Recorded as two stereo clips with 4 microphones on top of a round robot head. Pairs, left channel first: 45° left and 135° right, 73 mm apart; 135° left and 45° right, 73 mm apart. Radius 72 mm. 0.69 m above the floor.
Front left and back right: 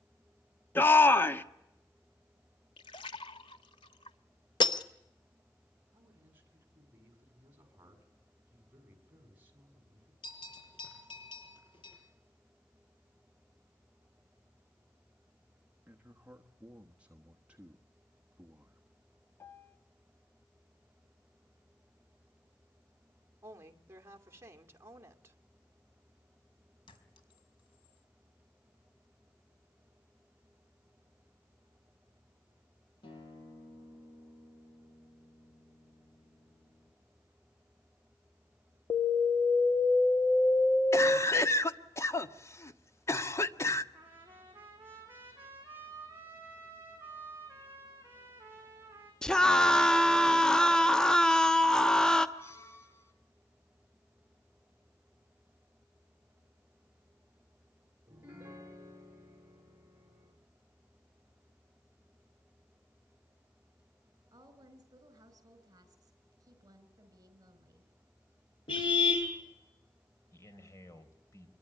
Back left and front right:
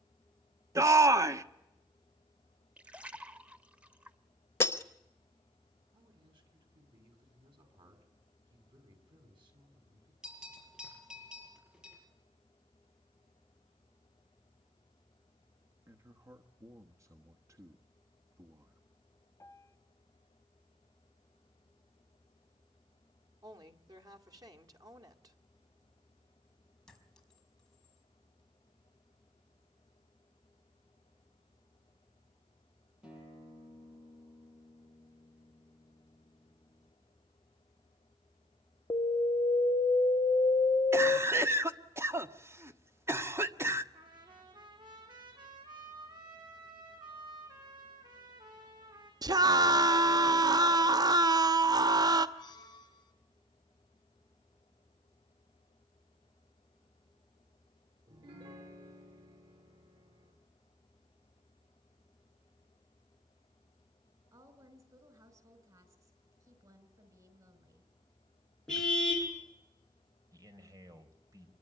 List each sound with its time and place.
0.8 s a shout: 10° right, 1.5 m
2.8 s a splash: 25° left, 0.5 m
4.6 s breaking glass: 70° left, 1.2 m
5.9 s a man speaking: 70° right, 6.5 m
10.2 s a bell: 30° left, 7.5 m
15.9 s a man speaking: 65° right, 1.3 m
19.4 s a piano: 90° left, 1.4 m
23.4 s a woman speaking: 80° right, 2 m
26.9 s a clink: 50° left, 4.5 m
33.0 s a guitar: 30° left, 10 m
38.9 s an alarm: 75° left, 1.5 m
40.9 s a cough: straight ahead, 1.6 m
43.9 s a trumpet: 65° right, 6 m
49.2 s a scream: 35° right, 0.9 m
52.4 s a squeak: 100° left, 4.5 m
58.1 s a piano: 65° right, 7 m
64.3 s a woman speaking: 90° right, 4.5 m
68.7 s a car horn: 50° left, 7 m
70.3 s a man speaking: 5° right, 4 m